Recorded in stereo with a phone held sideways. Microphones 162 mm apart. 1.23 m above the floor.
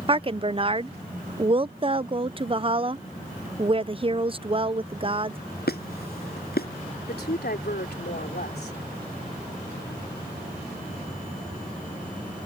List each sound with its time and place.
0.1 s a woman speaking: 35° right (ahead or behind)
5.7 s a squeak: 75° left (ahead or behind)
7.1 s a woman speaking: 75° left (ahead or behind)